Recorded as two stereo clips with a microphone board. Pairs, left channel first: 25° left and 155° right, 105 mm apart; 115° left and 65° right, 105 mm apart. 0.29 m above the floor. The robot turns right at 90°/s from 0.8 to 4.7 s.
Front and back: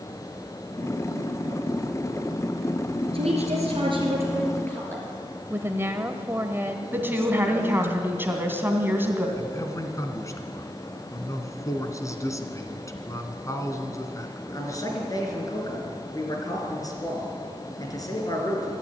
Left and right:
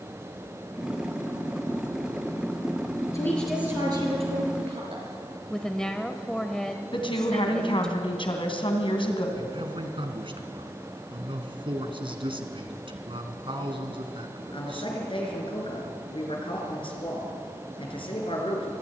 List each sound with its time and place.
3.1 s a woman speaking: 170° left, 4.5 m; by 5.0 s 50° right, 4.5 m
5.5 s a woman speaking: 175° right, 1.1 m
6.9 s a woman speaking: 135° left, 2.5 m
9.4 s a man speaking: 35° right, 2.5 m
14.5 s a man speaking: 80° left, 5 m